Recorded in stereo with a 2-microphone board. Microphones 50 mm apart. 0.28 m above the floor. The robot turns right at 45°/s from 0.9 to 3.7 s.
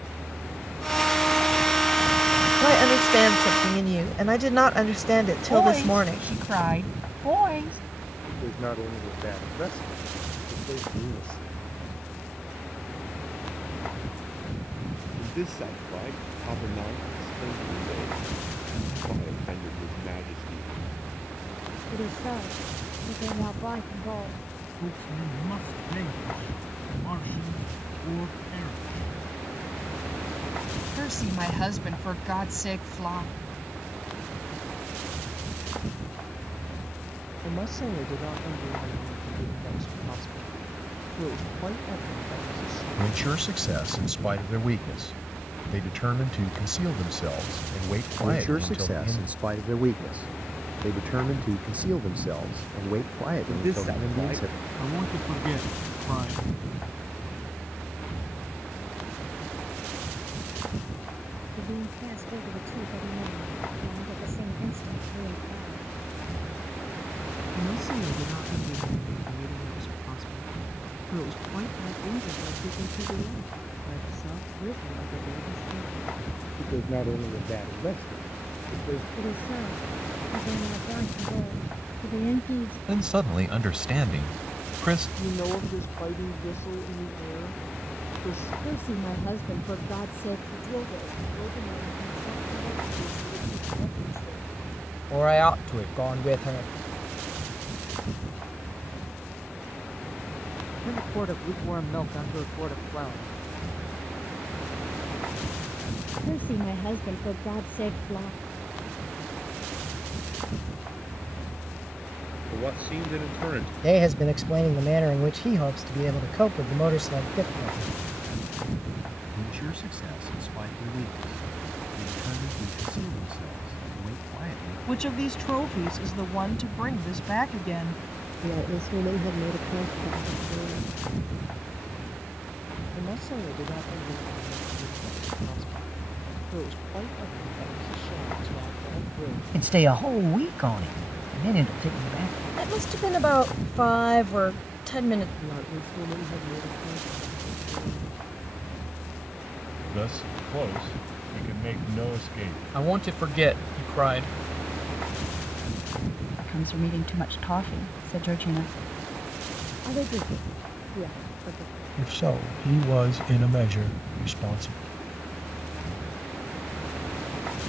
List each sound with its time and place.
2.6 s a woman speaking: 15° right (ahead or behind); by 6.3 s centre (ahead or behind)
5.5 s a woman speaking: 30° right (ahead or behind)
8.3 s a man speaking: 20° left (ahead or behind)
15.2 s a man speaking: 5° right (ahead or behind)
21.9 s a woman speaking: 15° left (ahead or behind)
24.8 s a man speaking: 40° left (ahead or behind)
31.0 s a woman speaking: 5° right (ahead or behind)
37.4 s a woman speaking: 5° left (ahead or behind)
43.0 s a man speaking: 15° right (ahead or behind)
48.2 s a man speaking: 30° right (ahead or behind)
53.5 s a man speaking: 70° right (ahead or behind)
54.8 s a man speaking: 20° right (ahead or behind)
61.6 s a woman speaking: 65° right (ahead or behind)
67.5 s a woman speaking: 5° right (ahead or behind)
71.8 s a woman speaking: 5° left (ahead or behind)
76.6 s a man speaking: 30° left (ahead or behind)
79.2 s a woman speaking: 40° left (ahead or behind)
82.9 s a man speaking: 20° right (ahead or behind)
85.2 s a woman speaking: 60° left (ahead or behind)
88.6 s a woman speaking: 50° left (ahead or behind)
90.5 s a woman speaking: 65° left (ahead or behind)
95.1 s a woman speaking: 20° left (ahead or behind)
100.8 s a man speaking: 30° left (ahead or behind)
106.3 s a woman speaking: 40° left (ahead or behind)
112.5 s a man speaking: 30° right (ahead or behind)
113.8 s a man speaking: 10° right (ahead or behind)
119.3 s a man speaking: 25° right (ahead or behind)
124.9 s a woman speaking: 15° left (ahead or behind)
128.4 s a woman speaking: 55° right (ahead or behind)
132.9 s a woman speaking: 5° left (ahead or behind)
139.5 s a man speaking: 35° right (ahead or behind)
142.6 s a woman speaking: 15° left (ahead or behind)
145.4 s a woman speaking: 35° right (ahead or behind)
149.9 s a man speaking: 25° right (ahead or behind)
152.7 s a man speaking: 20° right (ahead or behind)
156.4 s a woman speaking: 40° left (ahead or behind)
159.8 s a woman speaking: 55° right (ahead or behind)
162.0 s a man speaking: 5° right (ahead or behind)